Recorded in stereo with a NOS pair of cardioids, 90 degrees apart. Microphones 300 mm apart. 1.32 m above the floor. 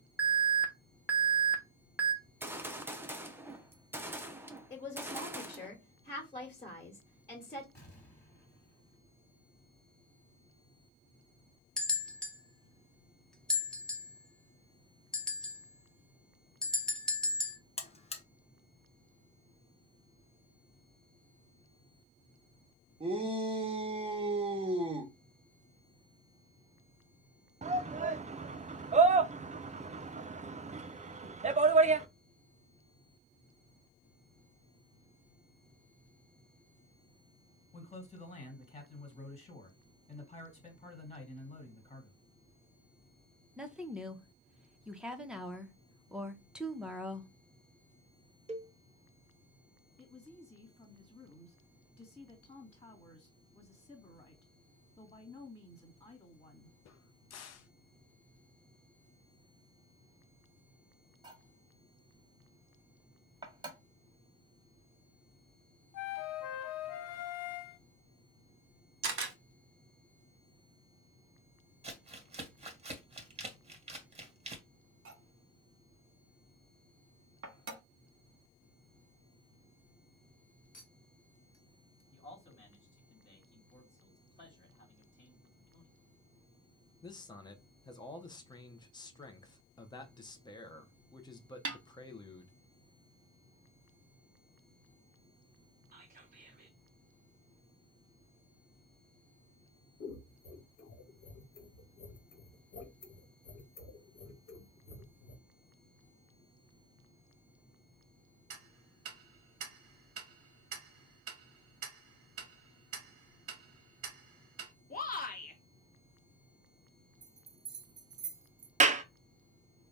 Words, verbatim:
It was a small picture, half life-size, and set... Ooh. Oh. Hey, Paul, what are you? When close to the land, the captain was rowed ashore, and the pirates spent part of the night in unloading the cargo. Nothing new. You have an hour, or tomorrow. It was easy from his rooms to see that Tom Towers was a Sybarite, though by no means an idle one. This sonnet has all the strange strength of that despair, which is but the prelude. I can be a bit.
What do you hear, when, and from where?
0.2 s an alarm: 5° right, 1.0 m
2.2 s a gunshot: 5° right, 0.6 m
4.7 s a woman speaking: 20° left, 1.6 m
7.8 s an explosion: 10° left, 1.7 m
11.8 s a bell: straight ahead, 0.9 m
17.8 s a buzzer: 20° left, 0.8 m
23.0 s a shout: 20° right, 1.1 m
27.6 s a shout: 25° right, 0.6 m
37.7 s a man speaking: 20° left, 1.9 m
43.6 s a woman speaking: 5° right, 0.9 m
48.5 s a cowbell: 20° right, 0.7 m
50.0 s a woman speaking: 20° left, 1.9 m
56.9 s a crack: 60° left, 0.7 m
61.2 s cutlery clinking: 15° right, 1.5 m
65.9 s a flute: 65° left, 0.5 m
69.0 s a camera shutter: 40° right, 1.3 m
71.8 s crumpling: 20° right, 1.5 m
75.0 s cutlery clinking: 45° right, 1.3 m
80.7 s a clink: 25° left, 1.2 m
82.1 s a man speaking: 25° left, 1.6 m
87.0 s a man speaking: 15° left, 0.7 m
91.7 s a snare drum: 50° right, 1.2 m
95.9 s whispering: 30° right, 0.7 m
100.0 s scissors: 60° left, 1.3 m
108.5 s ticking: 50° right, 1.0 m
114.9 s a shout: 30° left, 1.1 m
117.2 s a bell: 50° right, 0.7 m
118.8 s a clap: 25° right, 0.5 m